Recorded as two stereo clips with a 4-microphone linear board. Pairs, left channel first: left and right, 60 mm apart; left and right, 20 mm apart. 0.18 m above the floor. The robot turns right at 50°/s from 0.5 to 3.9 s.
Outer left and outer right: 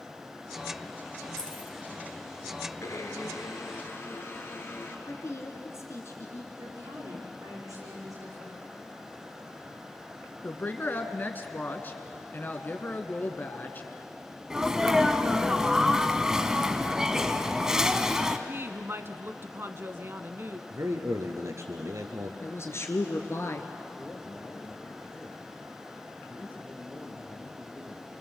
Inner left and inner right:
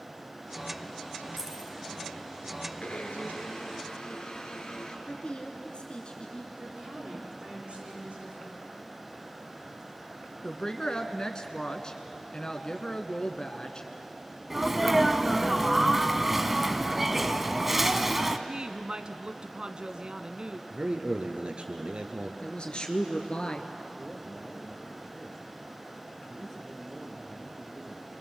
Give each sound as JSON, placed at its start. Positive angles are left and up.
{"t": 1.4, "sound": "keys jangling", "side_deg": 10, "distance_m": 3.0}
{"t": 2.8, "sound": "a blender", "azimuth_deg": 80, "distance_m": 3.0}
{"t": 5.1, "sound": "a woman speaking", "side_deg": 50, "distance_m": 2.0}
{"t": 6.5, "sound": "a woman speaking", "side_deg": -85, "distance_m": 9.0}
{"t": 10.4, "sound": "a woman speaking", "side_deg": 35, "distance_m": 1.9}
{"t": 14.5, "sound": "a sneeze", "side_deg": -10, "distance_m": 1.2}
{"t": 18.5, "sound": "a woman speaking", "side_deg": -45, "distance_m": 1.3}
{"t": 20.7, "sound": "a man speaking", "side_deg": -55, "distance_m": 3.0}
{"t": 22.4, "sound": "a woman speaking", "side_deg": 45, "distance_m": 2.5}
{"t": 23.9, "sound": "a man speaking", "side_deg": 25, "distance_m": 4.0}